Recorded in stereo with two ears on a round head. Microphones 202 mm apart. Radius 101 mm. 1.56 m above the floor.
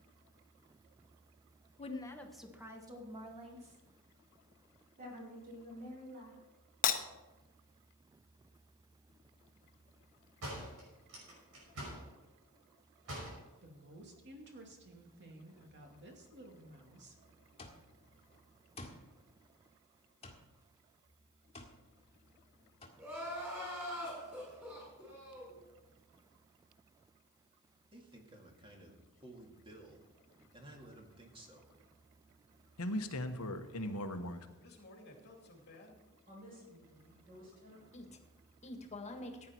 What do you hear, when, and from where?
1.8 s a woman speaking: 30° left (ahead or behind), 1.2 m; by 6.4 s 45° right (ahead or behind), 6.5 m
6.8 s breaking glass: 40° left (ahead or behind), 1.0 m
10.4 s a door slam: 65° right (ahead or behind), 6 m
13.6 s a woman speaking: 50° right (ahead or behind), 2.5 m
17.6 s an alarm clock: 25° left (ahead or behind), 1.7 m
23.0 s crying: 10° right (ahead or behind), 6.5 m
27.9 s a man speaking: 25° right (ahead or behind), 2.5 m
32.8 s a man speaking: 70° left (ahead or behind), 1.2 m
34.6 s a man speaking: 50° left (ahead or behind), 2.5 m
36.3 s a woman speaking: 40° right (ahead or behind), 7 m
37.9 s a woman speaking: 30° left (ahead or behind), 1.7 m